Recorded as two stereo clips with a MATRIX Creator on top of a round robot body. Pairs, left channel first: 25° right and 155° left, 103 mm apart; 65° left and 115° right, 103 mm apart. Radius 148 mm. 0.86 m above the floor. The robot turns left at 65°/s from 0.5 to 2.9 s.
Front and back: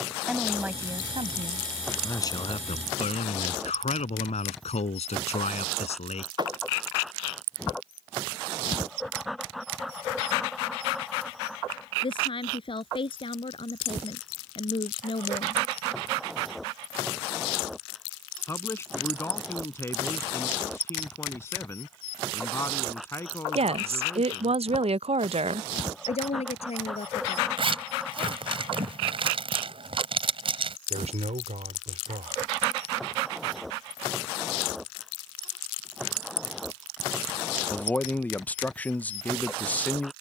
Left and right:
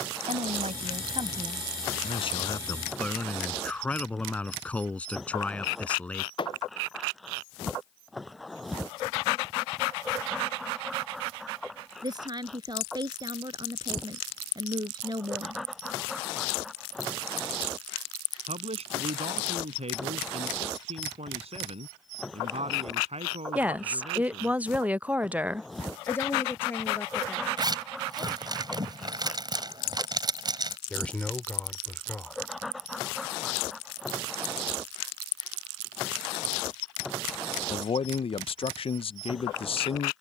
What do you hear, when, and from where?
0.3 s a woman speaking: 115° right; by 1.7 s 170° left
2.0 s a man speaking: 45° left; by 6.3 s 10° right
6.4 s a thud: 110° left
12.0 s a woman speaking: 60° right
18.5 s a man speaking: 90° right
23.6 s a woman speaking: 170° left
26.1 s a woman speaking: straight ahead
27.6 s a zipper: 165° right
30.9 s a man speaking: 145° left
37.7 s a man speaking: 50° left